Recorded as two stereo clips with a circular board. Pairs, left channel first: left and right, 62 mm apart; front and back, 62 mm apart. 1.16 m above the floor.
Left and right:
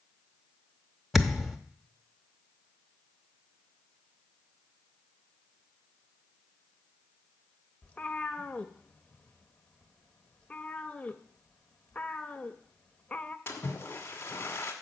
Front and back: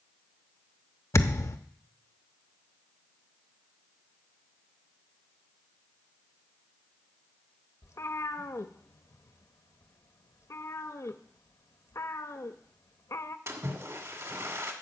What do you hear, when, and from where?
1.1 s a thud: 5° right, 0.8 m
7.8 s a cat meowing: 20° left, 0.7 m
13.5 s a splash: 145° left, 1.9 m